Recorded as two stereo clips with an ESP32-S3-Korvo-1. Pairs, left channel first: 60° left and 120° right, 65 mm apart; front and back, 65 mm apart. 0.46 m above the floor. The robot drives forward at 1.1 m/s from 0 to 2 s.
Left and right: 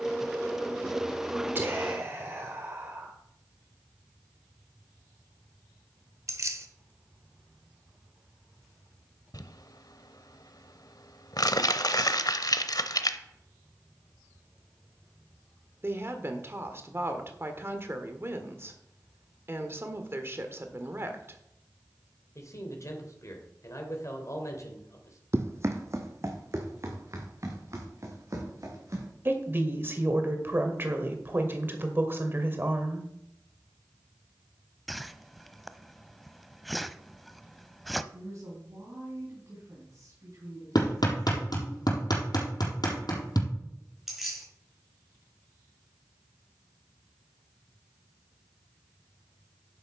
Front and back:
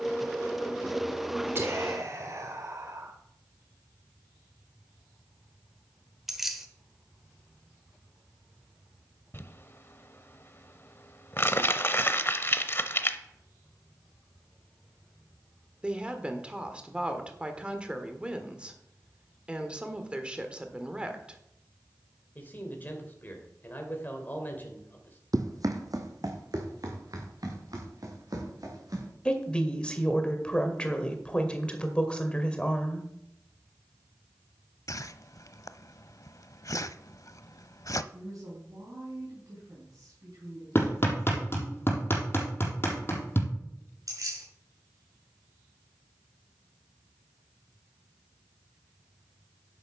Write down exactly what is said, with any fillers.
They had been tossed about by contrary winds, and some of their ships had been wrecked. He seemed a gentle spirit, and I withheld all mention of this. Take these, he ordered peremptorily, pointing to the books under his arm. There is a wide difference between the two.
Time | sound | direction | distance
1.6 | whispering | 155° right | 0.9 m
6.3 | keys jangling | 95° right | 1.3 m
9.3 | crumpling | 50° left | 0.7 m
15.8 | a woman speaking | 120° right | 1.5 m
22.4 | a man speaking | 55° left | 2.5 m
25.3 | running footsteps | 165° right | 1.1 m
29.2 | a woman speaking | 70° right | 1.8 m
34.9 | a whoosh | 30° right | 0.5 m
38.1 | a woman speaking | 160° right | 4 m
40.8 | hammering | 55° left | 4 m
44.1 | keys jangling | 155° left | 4.5 m